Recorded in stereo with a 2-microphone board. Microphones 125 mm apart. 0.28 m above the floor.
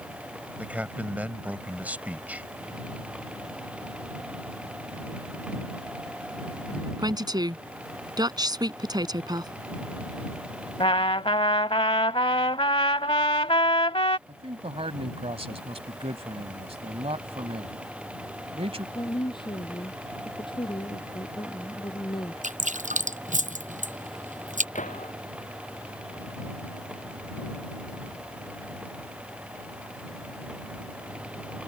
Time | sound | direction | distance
0.6 | a man speaking | 15° right (ahead or behind) | ?
7.0 | a woman speaking | 35° right (ahead or behind) | ?
10.8 | a trumpet | 45° left (ahead or behind) | ?
14.3 | a man speaking | 50° right (ahead or behind) | ?
18.9 | a woman speaking | 40° left (ahead or behind) | ?
22.4 | dripping | 85° right | ?
24.8 | a gunshot | 90° left | ?